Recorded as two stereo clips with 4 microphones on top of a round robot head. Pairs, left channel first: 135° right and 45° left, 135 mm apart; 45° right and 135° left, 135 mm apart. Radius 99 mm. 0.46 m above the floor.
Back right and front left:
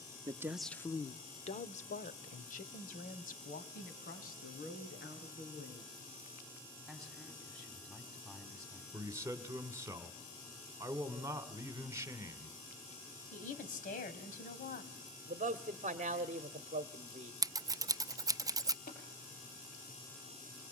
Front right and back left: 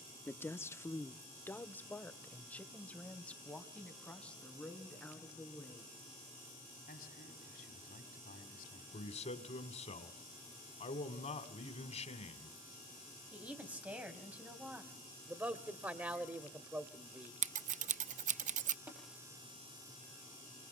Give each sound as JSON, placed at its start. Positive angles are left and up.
{"t": 0.3, "sound": "a woman speaking", "azimuth_deg": 15, "distance_m": 0.9}
{"t": 6.9, "sound": "a man speaking", "azimuth_deg": -45, "distance_m": 5.0}
{"t": 8.9, "sound": "a man speaking", "azimuth_deg": -20, "distance_m": 2.0}
{"t": 13.3, "sound": "a woman speaking", "azimuth_deg": -145, "distance_m": 3.0}
{"t": 15.3, "sound": "a man speaking", "azimuth_deg": 65, "distance_m": 1.1}
{"t": 17.4, "sound": "scissors", "azimuth_deg": 110, "distance_m": 0.5}
{"t": 18.9, "sound": "tapping", "azimuth_deg": -150, "distance_m": 7.0}